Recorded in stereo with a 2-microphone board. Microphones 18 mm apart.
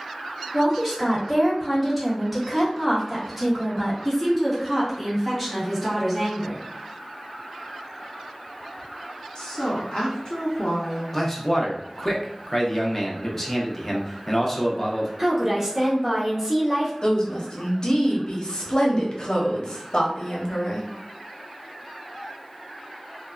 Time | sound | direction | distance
0.5 | a woman speaking | 5° right (ahead or behind) | 1.2 m
4.0 | a woman speaking | centre (ahead or behind) | 1.4 m
9.3 | a woman speaking | 40° left (ahead or behind) | 1.7 m
11.1 | a man speaking | 20° left (ahead or behind) | 0.6 m
15.2 | a woman speaking | 20° right (ahead or behind) | 0.8 m
17.0 | a woman speaking | 45° left (ahead or behind) | 0.8 m